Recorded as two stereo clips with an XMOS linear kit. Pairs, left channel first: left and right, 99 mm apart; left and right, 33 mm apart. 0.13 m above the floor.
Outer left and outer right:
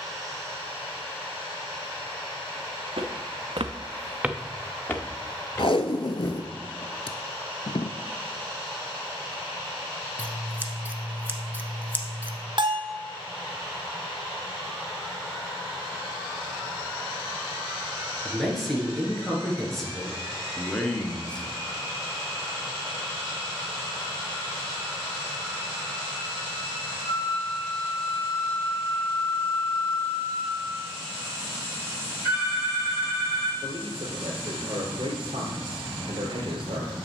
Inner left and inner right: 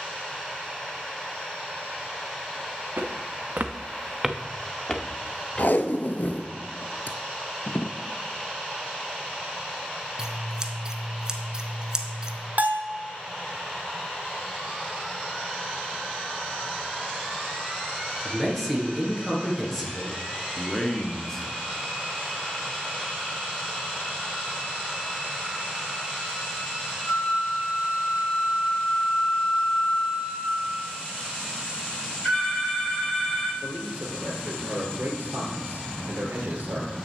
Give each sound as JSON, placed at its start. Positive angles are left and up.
{"t": 3.0, "sound": "footsteps", "side_deg": -80, "distance_m": 1.3}
{"t": 5.6, "sound": "tape being pulled", "side_deg": 60, "distance_m": 0.5}
{"t": 10.2, "sound": "scissors", "side_deg": -20, "distance_m": 0.8}
{"t": 12.6, "sound": "a bell", "side_deg": -55, "distance_m": 1.0}
{"t": 18.2, "sound": "a man speaking", "side_deg": 5, "distance_m": 2.0}
{"t": 20.6, "sound": "a man speaking", "side_deg": 10, "distance_m": 1.3}
{"t": 27.1, "sound": "a flute", "side_deg": 70, "distance_m": 3.0}
{"t": 32.2, "sound": "a phone ringing", "side_deg": 45, "distance_m": 3.0}
{"t": 33.6, "sound": "a man speaking", "side_deg": -55, "distance_m": 2.0}